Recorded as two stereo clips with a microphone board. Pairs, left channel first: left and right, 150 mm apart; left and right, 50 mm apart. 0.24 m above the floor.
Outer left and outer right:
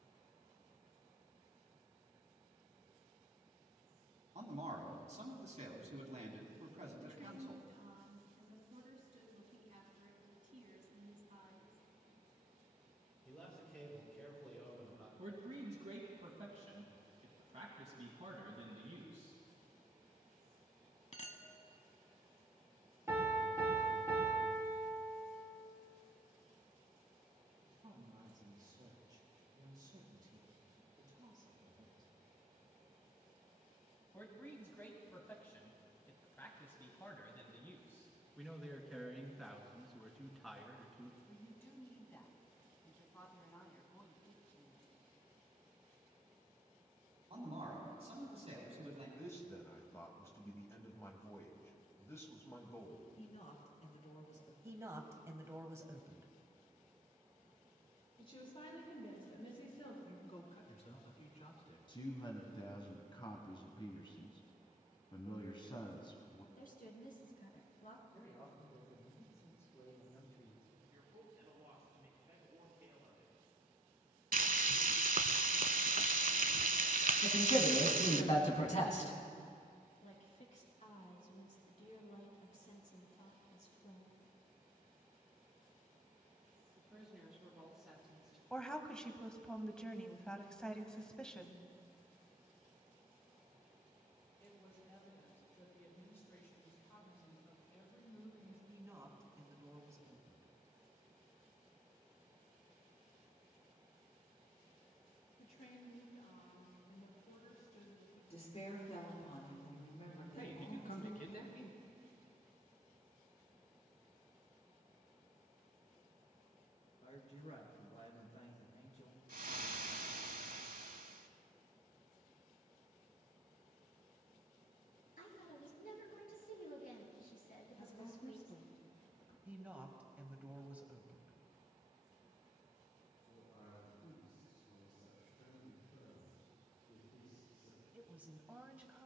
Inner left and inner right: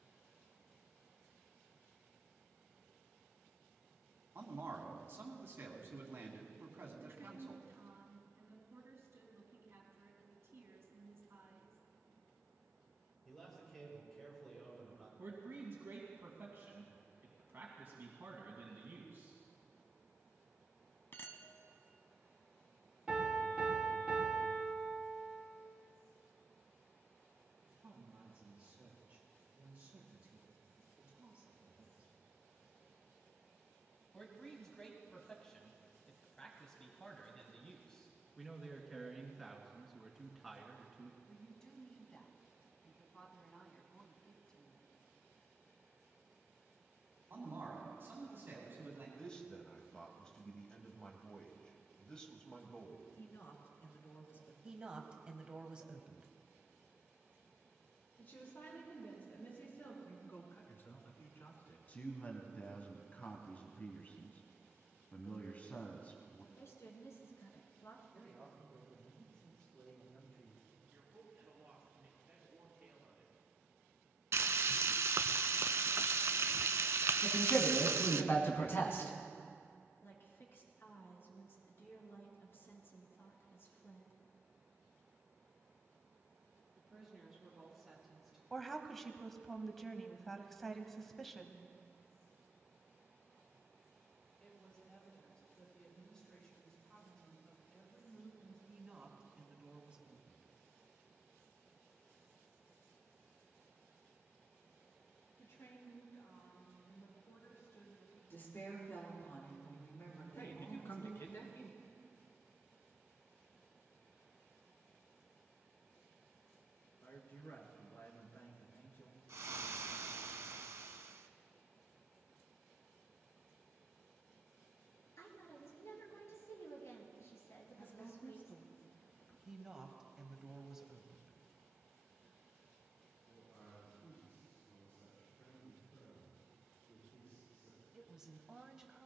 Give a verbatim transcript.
On the morrow, some of the sailors who had landed were present at a Again council. looked on, and the porter stood looking after it with tears in his eyes. He left the cable carefully open about where it breeds great perfection, if practice be harder than the use. Comrades in the search, the uncertainty, the toss of the boat. For it breeds great perfection, if the practice be harder than the use. We know they are carrying thousands who are too tired or too... Well, you do need that, and your father and I are going to give it to you. On the morrow, some of the sailors who had landed... This, then, I thought, was to be the end of my voyage. This was my goal. He knocked, and the door was opened. He knocked, and the door was opened. And she was finally convinced that Missus Silver... Go cut yourself like you just did. two hundred thousand copies of Peterson's Familiar Sons. Mister and Missus Cutter. Flock very often go to since swaying on young trees. You're both at a loss to make head or tail of it. The contributors flew back to protest. Like fixed eyes whence the dear light of sense and thought has fled. The prisoners were both sentenced. Or how could she postpone the journey without exciting suspicion? It was evident that the administration was cognizant of every movement. He knocked, and the door was opened. The train moved on, and the porter stood with the... Despair fell upon him, and remembered... Hey, did you come to kidnap me? Fired you right, you lied in the bank, thank you. I thought I was never going to see you again, she said with a little squeak. He knocked, and the door was opened. It was an orange color.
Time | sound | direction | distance
4.3 | a man speaking | 50° right (ahead or behind) | 2 m
7.0 | a woman speaking | 55° right (ahead or behind) | 3.5 m
13.2 | a man speaking | 5° left (ahead or behind) | 6 m
15.2 | a man speaking | 45° right (ahead or behind) | 2 m
21.1 | a clink | 50° left (ahead or behind) | 1.2 m
23.1 | a piano | 20° right (ahead or behind) | 5 m
27.6 | a woman speaking | 25° right (ahead or behind) | 4.5 m
34.1 | a man speaking | 15° left (ahead or behind) | 1.4 m
38.4 | a man speaking | centre (ahead or behind) | 2.5 m
41.3 | a woman speaking | 15° left (ahead or behind) | 2.0 m
47.3 | a man speaking | 40° right (ahead or behind) | 7 m
49.2 | a man speaking | 20° left (ahead or behind) | 1.6 m
53.2 | a woman speaking | 50° left (ahead or behind) | 3 m
54.6 | a woman speaking | 20° right (ahead or behind) | 1.3 m
58.2 | a woman speaking | 35° left (ahead or behind) | 6 m
60.0 | a man speaking | 45° left (ahead or behind) | 3 m
61.9 | a man speaking | 35° left (ahead or behind) | 1.4 m
66.5 | a woman speaking | 65° left (ahead or behind) | 2.5 m
68.1 | a man speaking | 20° left (ahead or behind) | 6 m
70.9 | a woman speaking | 20° right (ahead or behind) | 4.5 m
74.3 | frying | 65° right (ahead or behind) | 0.6 m
77.2 | a man speaking | 55° left (ahead or behind) | 2.5 m
80.0 | a woman speaking | 50° left (ahead or behind) | 3.5 m
86.8 | a woman speaking | 5° right (ahead or behind) | 5 m
88.5 | a woman speaking | 5° left (ahead or behind) | 1.1 m
94.4 | a woman speaking | 15° left (ahead or behind) | 6 m
98.7 | a woman speaking | 20° right (ahead or behind) | 2.5 m
105.4 | a woman speaking | 65° left (ahead or behind) | 4.5 m
108.3 | a woman speaking | 45° left (ahead or behind) | 5 m
110.4 | a man speaking | 65° left (ahead or behind) | 2.5 m
117.0 | a man speaking | 50° left (ahead or behind) | 3 m
119.3 | frying | 65° right (ahead or behind) | 0.7 m
125.2 | a woman speaking | 70° left (ahead or behind) | 4 m
127.8 | a woman speaking | 45° left (ahead or behind) | 3 m
129.4 | a woman speaking | 10° right (ahead or behind) | 1.5 m
133.3 | a man speaking | 35° left (ahead or behind) | 7 m
137.9 | a woman speaking | 10° right (ahead or behind) | 1.2 m